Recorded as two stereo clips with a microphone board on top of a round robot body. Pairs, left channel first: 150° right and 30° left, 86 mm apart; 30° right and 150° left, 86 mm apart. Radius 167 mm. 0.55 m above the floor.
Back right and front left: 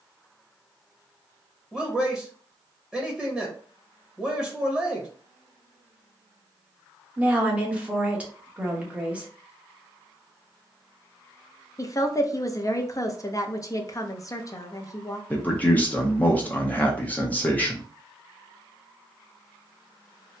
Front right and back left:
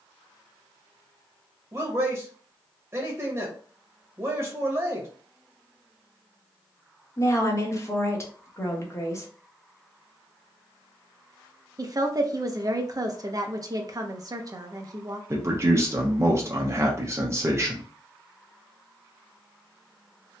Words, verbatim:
We'll race anything that wears four legs. Now I'm in for it, groaned Grace. He felt that he was very close to that which he had come in search of, and he walked. It produced a most unhappy sensation.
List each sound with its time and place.
1.7 s a man speaking: 115° left, 1.3 m
7.2 s a woman speaking: 35° right, 1.3 m
11.8 s a woman speaking: 175° left, 0.7 m
15.3 s a man speaking: 155° left, 0.9 m